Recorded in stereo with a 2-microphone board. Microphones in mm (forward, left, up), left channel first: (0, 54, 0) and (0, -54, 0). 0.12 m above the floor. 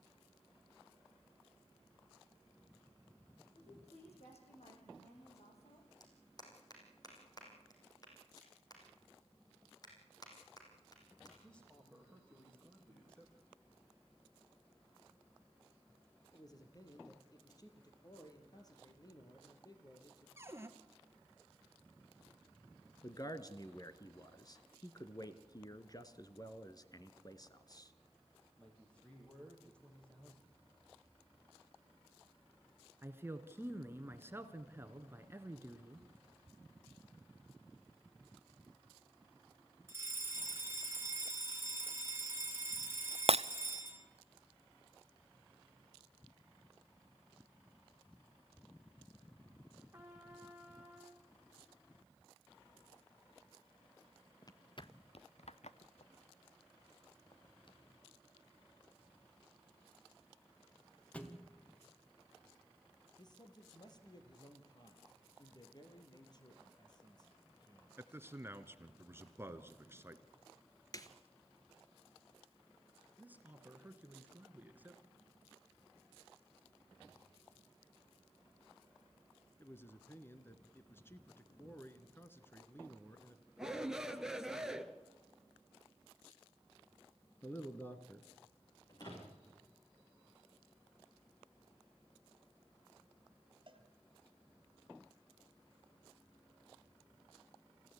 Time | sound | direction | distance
3.5 | a woman speaking | 75° left (ahead or behind) | 6.5 m
6.0 | a clap | 35° left (ahead or behind) | 5.5 m
11.4 | a man speaking | 10° left (ahead or behind) | 6.5 m
16.3 | a man speaking | 35° left (ahead or behind) | 3 m
20.4 | a cupboard door | 25° right (ahead or behind) | 1.7 m
23.0 | a man speaking | 35° left (ahead or behind) | 1.3 m
28.6 | a man speaking | 10° left (ahead or behind) | 5.5 m
33.0 | a man speaking | 20° right (ahead or behind) | 1.4 m
39.9 | a fire alarm | 25° right (ahead or behind) | 2.5 m
43.3 | breaking glass | 65° right (ahead or behind) | 0.5 m
49.9 | a trumpet | 20° right (ahead or behind) | 5 m
54.4 | footsteps | 35° left (ahead or behind) | 0.9 m
61.1 | a thud | 10° left (ahead or behind) | 2.5 m
63.2 | a man speaking | 40° left (ahead or behind) | 2.5 m
68.0 | a man speaking | 25° right (ahead or behind) | 1.3 m
70.9 | a snare drum | 35° left (ahead or behind) | 1.4 m
73.2 | a man speaking | 15° right (ahead or behind) | 2 m
79.6 | a man speaking | 20° left (ahead or behind) | 1.2 m
83.6 | a shout | 5° right (ahead or behind) | 1.8 m
87.4 | a man speaking | 20° left (ahead or behind) | 1.2 m
88.9 | a door slam | 40° left (ahead or behind) | 6.5 m
93.7 | a cowbell | 50° right (ahead or behind) | 2.5 m